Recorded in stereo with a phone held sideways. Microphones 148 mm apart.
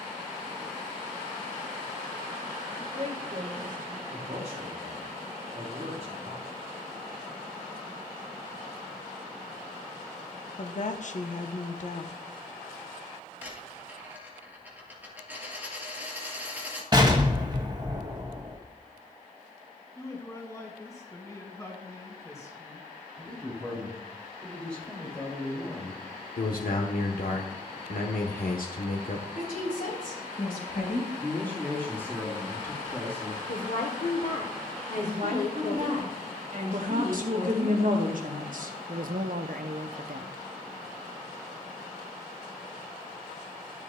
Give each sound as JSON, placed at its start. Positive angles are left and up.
{"t": 2.8, "sound": "a woman speaking", "side_deg": -60, "distance_m": 1.7}
{"t": 4.1, "sound": "a man speaking", "side_deg": -50, "distance_m": 3.0}
{"t": 10.6, "sound": "a woman speaking", "side_deg": 55, "distance_m": 0.7}
{"t": 13.4, "sound": "a dropped coin", "side_deg": -10, "distance_m": 2.0}
{"t": 16.9, "sound": "an explosion", "side_deg": -30, "distance_m": 1.4}
{"t": 19.9, "sound": "a man speaking", "side_deg": 20, "distance_m": 2.5}
{"t": 23.2, "sound": "a man speaking", "side_deg": 10, "distance_m": 2.5}
{"t": 26.4, "sound": "a man speaking", "side_deg": 80, "distance_m": 0.8}
{"t": 29.4, "sound": "a woman speaking", "side_deg": 75, "distance_m": 3.0}
{"t": 31.2, "sound": "a man speaking", "side_deg": 15, "distance_m": 2.5}
{"t": 33.5, "sound": "a woman speaking", "side_deg": 70, "distance_m": 1.0}
{"t": 35.0, "sound": "a woman speaking", "side_deg": -60, "distance_m": 3.0}
{"t": 36.7, "sound": "a woman speaking", "side_deg": -65, "distance_m": 1.5}
{"t": 38.9, "sound": "a man speaking", "side_deg": -70, "distance_m": 0.5}